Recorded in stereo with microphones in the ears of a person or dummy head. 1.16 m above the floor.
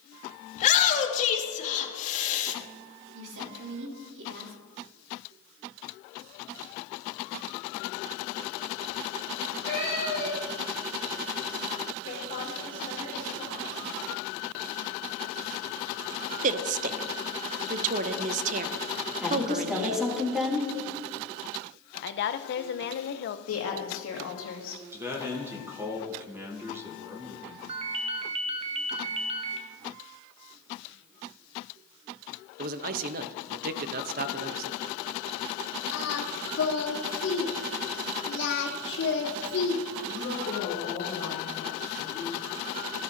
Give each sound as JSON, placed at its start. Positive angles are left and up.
{"t": 0.6, "sound": "a shout", "side_deg": 45, "distance_m": 2.0}
{"t": 3.1, "sound": "a woman speaking", "side_deg": -65, "distance_m": 2.5}
{"t": 9.4, "sound": "a cat meowing", "side_deg": -30, "distance_m": 5.0}
{"t": 12.0, "sound": "a woman speaking", "side_deg": 35, "distance_m": 5.5}
{"t": 16.4, "sound": "a woman speaking", "side_deg": -45, "distance_m": 0.5}
{"t": 19.2, "sound": "a woman speaking", "side_deg": 0, "distance_m": 2.5}
{"t": 22.0, "sound": "a woman speaking", "side_deg": 55, "distance_m": 0.7}
{"t": 23.5, "sound": "a woman speaking", "side_deg": 70, "distance_m": 2.0}
{"t": 24.9, "sound": "a man speaking", "side_deg": -10, "distance_m": 0.9}
{"t": 27.7, "sound": "a ringtone", "side_deg": -35, "distance_m": 0.8}
{"t": 32.6, "sound": "a man speaking", "side_deg": -50, "distance_m": 0.7}
{"t": 35.9, "sound": "singing", "side_deg": 70, "distance_m": 2.0}
{"t": 40.1, "sound": "a woman speaking", "side_deg": 40, "distance_m": 4.5}